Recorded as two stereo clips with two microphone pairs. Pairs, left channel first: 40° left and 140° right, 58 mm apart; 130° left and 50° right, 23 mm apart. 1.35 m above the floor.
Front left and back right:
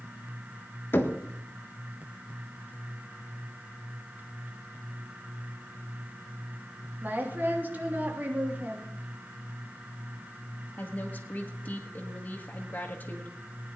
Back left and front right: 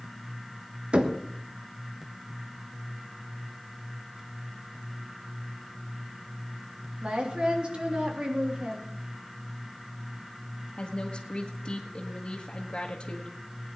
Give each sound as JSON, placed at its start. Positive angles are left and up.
{"t": 0.9, "sound": "knocking", "azimuth_deg": -15, "distance_m": 1.3}
{"t": 7.0, "sound": "a woman speaking", "azimuth_deg": -85, "distance_m": 3.0}
{"t": 10.8, "sound": "a woman speaking", "azimuth_deg": 95, "distance_m": 1.4}